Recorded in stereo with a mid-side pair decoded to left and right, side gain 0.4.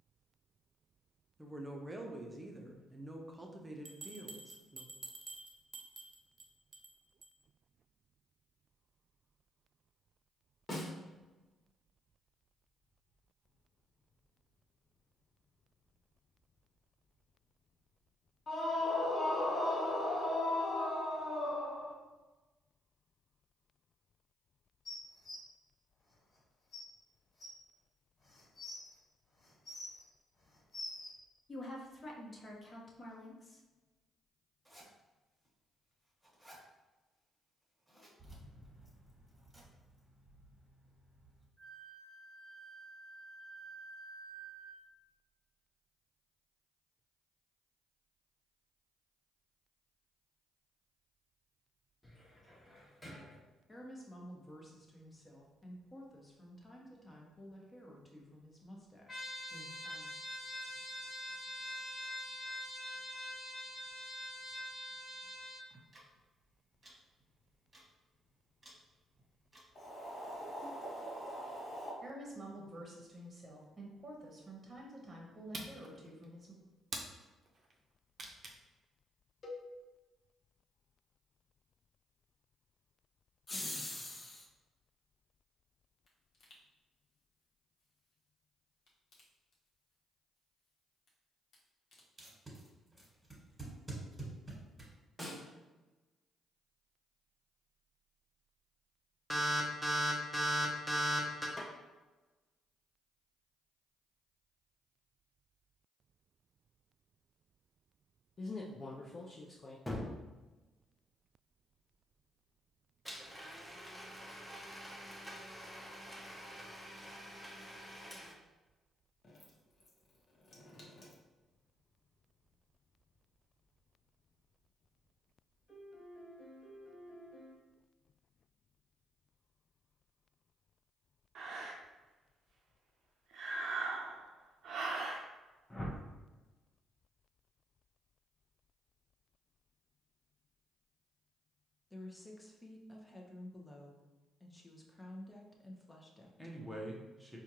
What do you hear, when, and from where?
1.4 s a woman speaking: 15° right, 0.7 m
3.9 s a bell: 45° right, 0.6 m
10.7 s a snare drum: 35° left, 1.5 m
18.5 s a scream: 35° left, 1.4 m
24.9 s dishes clattering: 50° left, 1.8 m
31.5 s a woman speaking: 35° left, 1.2 m
34.6 s a zipper: straight ahead, 1.6 m
38.2 s keys jangling: 15° right, 1.8 m
41.6 s a flute: 35° left, 1.6 m
52.0 s a cupboard door: 20° left, 1.3 m
53.7 s a woman speaking: 20° left, 1.2 m
59.1 s a trumpet: 25° left, 1.0 m
65.7 s ticking: 30° right, 1.3 m
69.8 s boiling: 50° left, 1.8 m
72.0 s a woman speaking: 30° right, 1.1 m
75.5 s a camera shutter: 50° right, 0.7 m
79.4 s a cowbell: 40° left, 0.7 m
83.5 s laughter: 30° left, 0.9 m
86.1 s a pop: 60° left, 1.1 m
92.2 s tape being pulled: 20° right, 1.7 m
95.2 s a snare drum: straight ahead, 1.6 m
99.3 s an alarm: straight ahead, 0.8 m
101.6 s a snare drum: 20° left, 0.8 m
108.4 s a man speaking: 40° left, 0.6 m
109.9 s a gunshot: 15° left, 0.6 m
113.0 s a blender: straight ahead, 0.9 m
119.2 s dripping: 45° left, 1.1 m
125.7 s a piano: 25° left, 1.7 m
131.3 s breathing: 70° right, 0.6 m
135.7 s a whoosh: 5° left, 0.9 m
141.9 s a woman speaking: 15° left, 0.9 m
146.4 s a man speaking: straight ahead, 1.1 m